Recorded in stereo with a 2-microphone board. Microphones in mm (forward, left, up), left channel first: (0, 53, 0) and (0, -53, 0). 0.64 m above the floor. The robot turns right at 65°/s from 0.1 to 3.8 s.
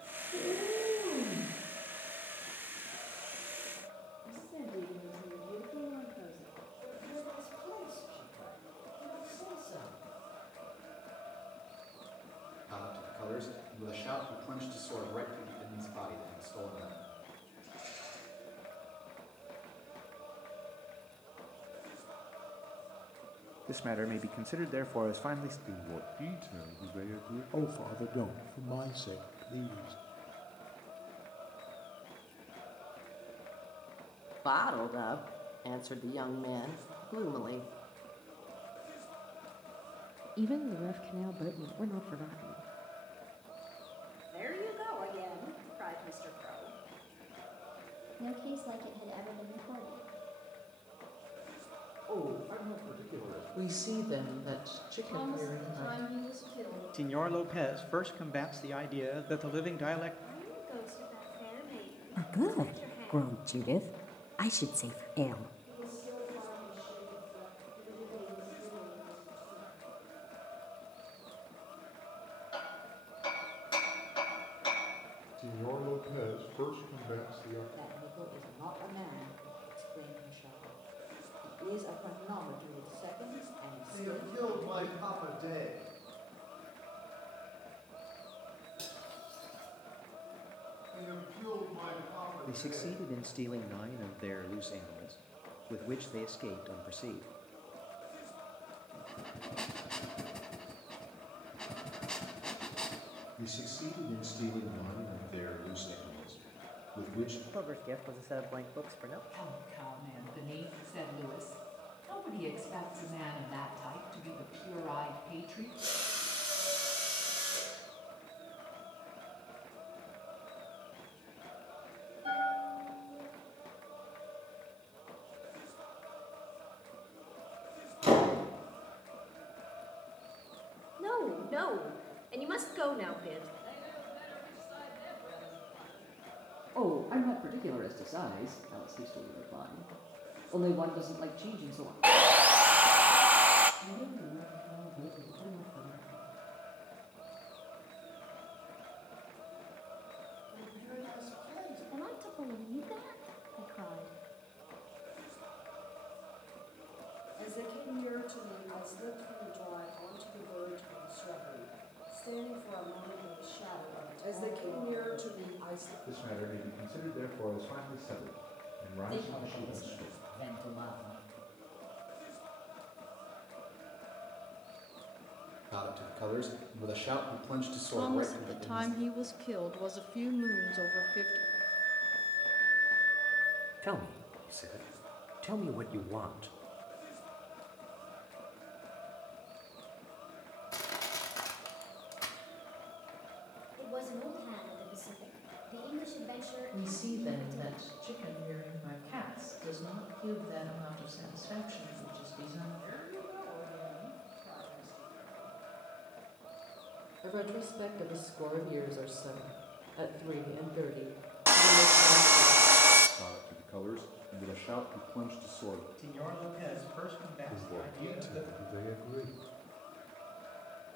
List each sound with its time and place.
0.3 s a cat meowing: 60° left, 4.5 m; by 1.5 s 140° left, 4.5 m
4.3 s a woman speaking: 50° left (ahead or behind), 1.5 m
6.8 s a man speaking: 50° left (ahead or behind), 2 m
12.7 s a man speaking: 5° left (ahead or behind), 6.5 m
17.6 s a rattle: 80° right, 9 m
23.7 s a man speaking: 25° right (ahead or behind), 0.6 m
25.7 s a man speaking: 15° right (ahead or behind), 0.7 m
27.5 s a man speaking: 45° left (ahead or behind), 0.8 m
34.5 s a woman speaking: 40° left (ahead or behind), 0.9 m
40.4 s a woman speaking: 10° right (ahead or behind), 0.5 m
44.3 s a woman speaking: 20° right (ahead or behind), 2 m
48.2 s a woman speaking: 45° right (ahead or behind), 1.2 m
52.1 s a man speaking: 50° right (ahead or behind), 1.6 m
53.5 s a woman speaking: 35° right (ahead or behind), 1.7 m
55.0 s a woman speaking: 50° left (ahead or behind), 6 m
56.9 s a man speaking: 10° left (ahead or behind), 0.8 m
60.2 s a woman speaking: 25° left (ahead or behind), 2.5 m
62.2 s a woman speaking: 25° left (ahead or behind), 0.5 m
65.7 s a woman speaking: 85° right, 8 m
72.5 s hammering: 50° left (ahead or behind), 6 m
75.4 s a man speaking: 60° left (ahead or behind), 1.4 m
77.8 s a woman speaking: 40° right (ahead or behind), 2.0 m
83.9 s a man speaking: 45° right (ahead or behind), 4 m
88.8 s cutlery clinking: 10° left (ahead or behind), 4 m
90.9 s a man speaking: 30° right (ahead or behind), 7.5 m
92.5 s a man speaking: 10° left (ahead or behind), 0.6 m
99.0 s breathing: 5° left (ahead or behind), 1.1 m
103.4 s a man speaking: 70° left (ahead or behind), 5 m
107.5 s a man speaking: 25° right (ahead or behind), 0.6 m
109.3 s a woman speaking: 5° right (ahead or behind), 3.5 m
115.8 s a drill: 50° right (ahead or behind), 6 m
122.2 s a bell: 80° right, 8 m
128.0 s a door slam: 80° right, 5.5 m
131.0 s a woman speaking: 5° right (ahead or behind), 1.8 m
133.6 s a woman speaking: 30° left (ahead or behind), 6.5 m
136.8 s a man speaking: 35° right (ahead or behind), 1.2 m
142.0 s sawing: 15° right (ahead or behind), 0.5 m
143.8 s a woman speaking: 10° left (ahead or behind), 3 m
150.5 s a man speaking: 50° right (ahead or behind), 3 m
151.9 s a woman speaking: 15° right (ahead or behind), 1.1 m
157.4 s a woman speaking: 55° left (ahead or behind), 3 m
164.2 s a woman speaking: 55° right (ahead or behind), 2 m
166.1 s a man speaking: 35° left (ahead or behind), 2 m
169.1 s a man speaking: 75° left (ahead or behind), 4 m
175.7 s a man speaking: 65° right (ahead or behind), 2 m
177.9 s a woman speaking: 5° right (ahead or behind), 0.8 m
180.4 s a flute: 20° left (ahead or behind), 5.5 m
183.8 s a man speaking: 20° right (ahead or behind), 1.1 m
190.7 s crushing: 30° left (ahead or behind), 1.2 m
193.8 s a woman speaking: 30° right (ahead or behind), 2.5 m
196.7 s a woman speaking: 30° right (ahead or behind), 3.5 m
202.8 s a woman speaking: 50° right (ahead or behind), 5 m
207.2 s a woman speaking: 50° right (ahead or behind), 2.0 m
211.5 s sawing: 20° right (ahead or behind), 0.6 m
213.2 s a man speaking: 20° left (ahead or behind), 0.9 m
216.0 s a man speaking: 5° left (ahead or behind), 3.5 m
217.5 s a man speaking: 45° left (ahead or behind), 2 m